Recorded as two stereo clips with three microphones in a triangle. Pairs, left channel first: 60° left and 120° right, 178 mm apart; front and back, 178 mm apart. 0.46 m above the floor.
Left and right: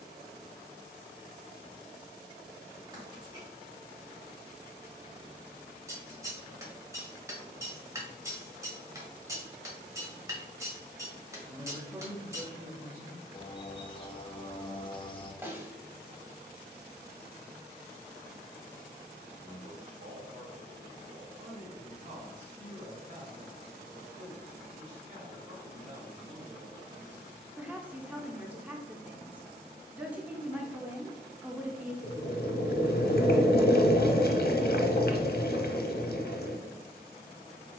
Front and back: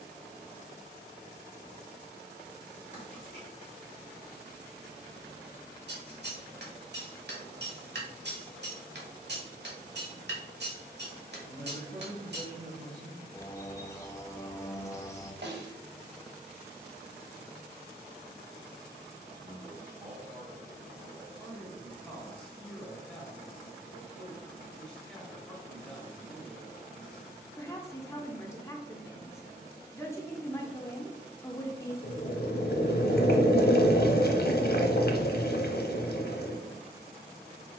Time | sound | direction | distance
2.9 | writing | 175° right | 1.6 m
5.9 | scissors | 170° left | 1.0 m
11.5 | a man speaking | straight behind | 1.0 m
13.3 | a bird | 55° left | 0.5 m
15.4 | a snare drum | 165° left | 0.8 m
19.4 | a man speaking | 120° right | 2 m
21.4 | a man speaking | 85° right | 1.7 m
27.6 | a woman speaking | 50° right | 0.7 m
32.0 | boiling | 30° left | 0.6 m